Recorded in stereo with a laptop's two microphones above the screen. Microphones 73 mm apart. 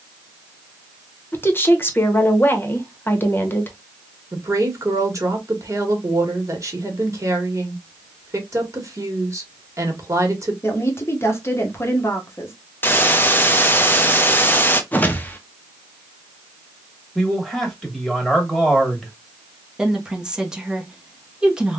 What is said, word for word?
"What did Shakespeare run away?" I demanded. The brave girl dropped the pail of water that she had been carrying, picked up the fuse, and applied it to... They'll need to be dusted and put in boxes. "We will have to be on our guard." Then the prince said to her, "You can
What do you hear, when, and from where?
1.3 s a woman speaking: 30° left (ahead or behind), 0.9 m
4.3 s a woman speaking: 45° right (ahead or behind), 1.2 m
10.6 s a woman speaking: 35° left (ahead or behind), 0.8 m
12.8 s a hiss: 30° left (ahead or behind), 0.5 m
14.9 s a whoosh: 25° left (ahead or behind), 0.6 m
17.1 s a man speaking: 5° left (ahead or behind), 1.5 m
19.8 s a woman speaking: 10° right (ahead or behind), 0.8 m